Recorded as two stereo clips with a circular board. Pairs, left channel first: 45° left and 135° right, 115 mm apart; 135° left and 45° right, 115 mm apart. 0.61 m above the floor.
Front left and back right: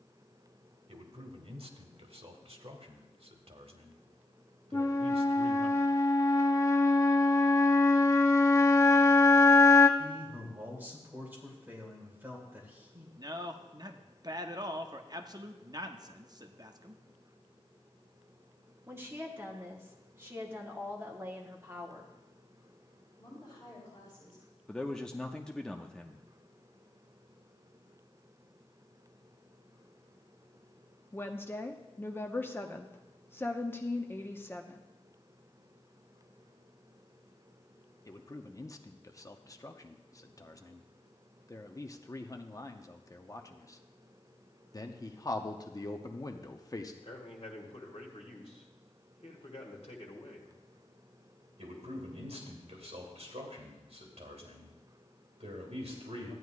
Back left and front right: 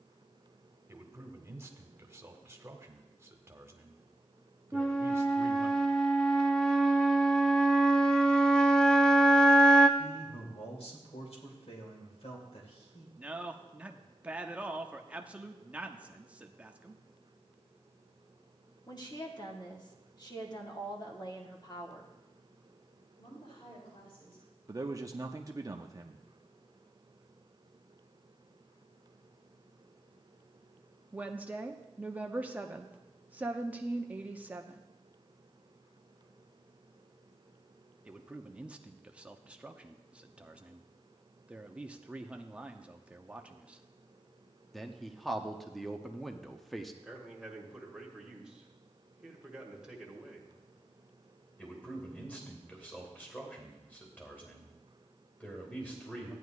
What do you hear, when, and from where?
0.9 s a man speaking: 110° right, 1.3 m
4.7 s a flute: 60° left, 0.6 m
10.0 s a man speaking: 155° left, 2.5 m
13.2 s a man speaking: 115° right, 0.7 m
18.9 s a woman speaking: 165° left, 1.5 m
23.2 s a woman speaking: 100° left, 6 m
24.7 s a man speaking: 30° right, 0.6 m
31.1 s a woman speaking: 10° left, 0.6 m
38.0 s a man speaking: 25° left, 0.6 m
44.7 s a man speaking: 45° left, 0.7 m
47.0 s a man speaking: 40° left, 1.9 m
51.6 s a man speaking: 150° right, 2.5 m